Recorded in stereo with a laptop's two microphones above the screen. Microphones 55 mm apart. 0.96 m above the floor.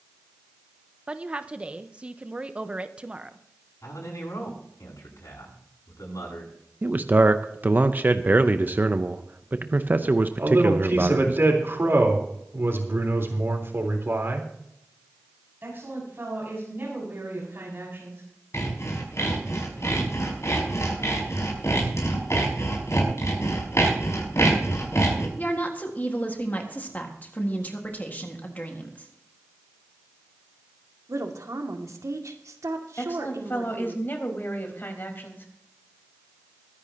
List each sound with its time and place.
1.1 s a woman speaking: 25° right (ahead or behind), 0.8 m
3.8 s a man speaking: 80° left, 10 m
6.8 s a man speaking: 35° right (ahead or behind), 0.6 m
10.4 s a man speaking: 50° right (ahead or behind), 3.5 m
15.6 s a woman speaking: 45° right (ahead or behind), 6 m
18.5 s sawing: 60° left (ahead or behind), 6 m
25.4 s a woman speaking: 35° left (ahead or behind), 1.6 m
31.1 s a woman speaking: 80° right, 2 m
33.0 s a woman speaking: 40° left (ahead or behind), 4 m